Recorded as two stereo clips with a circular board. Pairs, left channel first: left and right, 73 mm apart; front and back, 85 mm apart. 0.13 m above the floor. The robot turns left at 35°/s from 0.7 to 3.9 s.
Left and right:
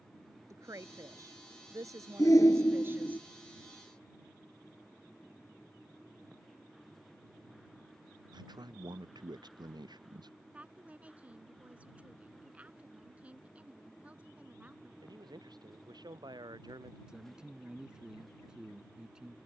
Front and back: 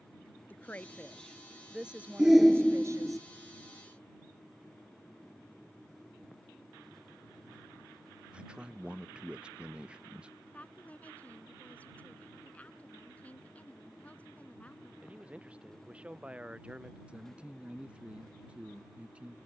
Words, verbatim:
The crayfish. This is one of those fishes. I tried one of two explanations. Back the way they came, the boys retreated, and afterward came the enemy, pelting them about with. But he was interested. It was shown by our German. seventeen ninety-three to eighteen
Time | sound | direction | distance
0.5 | a woman speaking | 65° right | ?
2.2 | a shout | 100° left | ?
8.3 | a man speaking | 105° right | ?
10.5 | a woman speaking | 45° right | ?
15.0 | a man speaking | 105° right | ?
17.1 | a man speaking | 140° right | ?